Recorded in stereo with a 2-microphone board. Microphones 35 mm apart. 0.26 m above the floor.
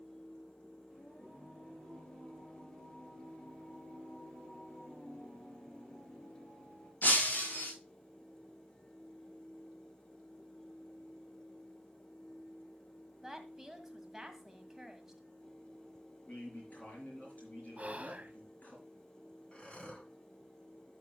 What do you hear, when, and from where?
0.9 s singing: 25° left (ahead or behind), 5 m
7.0 s breaking glass: 55° left (ahead or behind), 3.5 m
13.2 s a woman speaking: 10° right (ahead or behind), 1.7 m
16.3 s a man speaking: 50° left (ahead or behind), 5 m
17.8 s whispering: 40° right (ahead or behind), 1.5 m
19.5 s breathing: 30° left (ahead or behind), 2.5 m